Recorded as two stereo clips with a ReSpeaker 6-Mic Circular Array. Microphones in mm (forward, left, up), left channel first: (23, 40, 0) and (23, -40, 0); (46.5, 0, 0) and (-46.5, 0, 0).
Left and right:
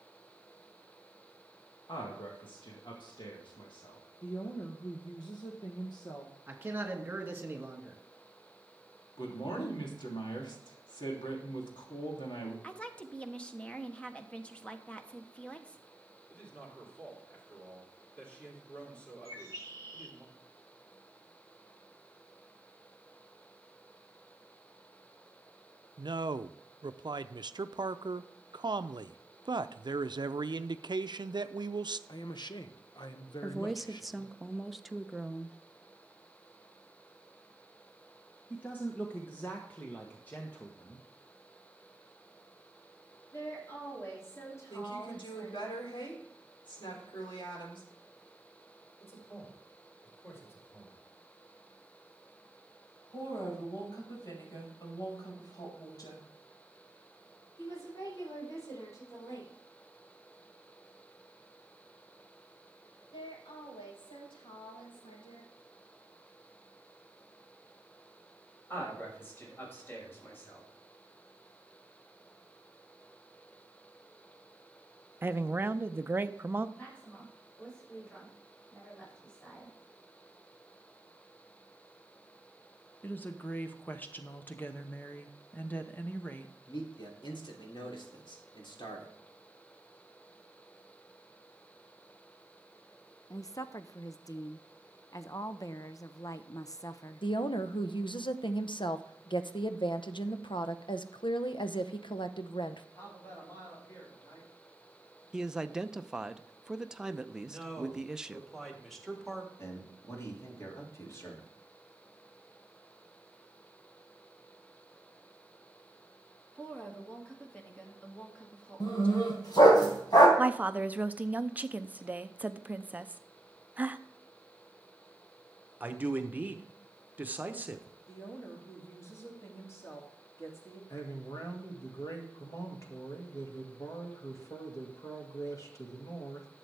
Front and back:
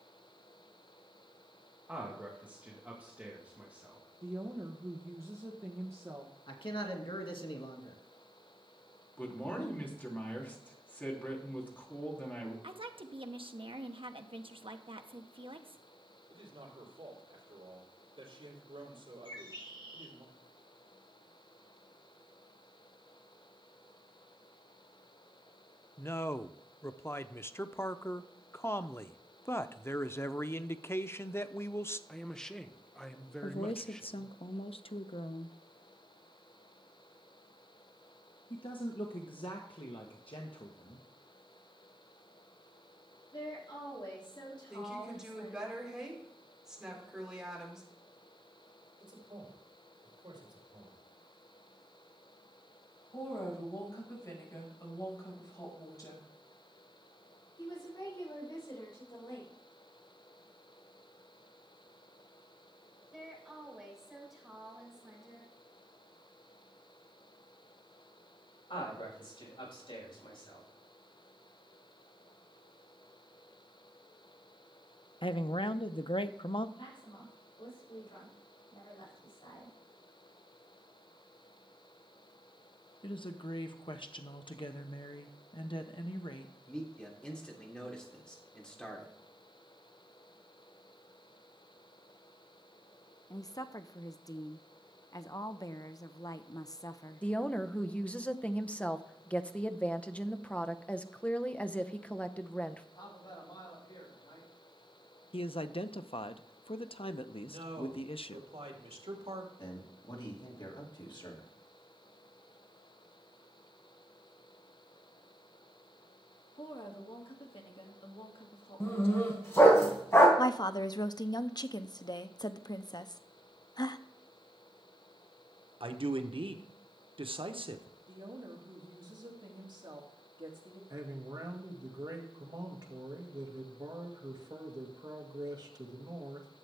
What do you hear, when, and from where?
1.9 s a man speaking: 105° left, 1.8 m
4.2 s a woman speaking: 120° left, 1.1 m
6.5 s a man speaking: 25° right, 2.5 m
9.2 s a man speaking: 70° left, 3 m
12.6 s a woman speaking: 165° left, 1.0 m
16.3 s a man speaking: 160° left, 3 m
19.2 s a bird: 40° left, 6.5 m
26.0 s a man speaking: 65° right, 0.6 m
32.1 s a man speaking: 85° left, 0.9 m
33.4 s a woman speaking: straight ahead, 0.7 m
38.5 s a man speaking: 20° left, 1.1 m
43.3 s a woman speaking: 35° left, 3 m
44.7 s a woman speaking: 95° left, 4.5 m
49.0 s a man speaking: 150° left, 4 m
53.1 s a woman speaking: 50° left, 5.5 m
57.6 s a woman speaking: 40° left, 5.5 m
63.1 s a woman speaking: 95° left, 5.5 m
68.7 s a man speaking: 25° left, 6.5 m
75.2 s a man speaking: 25° right, 0.6 m
76.8 s a woman speaking: 15° left, 6.5 m
83.0 s a woman speaking: 25° left, 0.8 m
86.7 s a man speaking: 80° left, 3 m
93.3 s a woman speaking: 45° left, 0.6 m
97.2 s a woman speaking: 75° left, 0.7 m
103.0 s a man speaking: 35° left, 6.5 m
105.3 s a man speaking: 10° right, 0.6 m
107.5 s a man speaking: 175° left, 2 m
109.6 s a man speaking: 35° left, 2.5 m
116.5 s a woman speaking: 15° left, 2.5 m
118.8 s a dog barking: 60° left, 3.5 m
120.4 s a woman speaking: 25° right, 0.6 m
125.8 s a man speaking: 160° right, 0.9 m
128.1 s a woman speaking: 145° left, 3 m
130.9 s a man speaking: 135° left, 2 m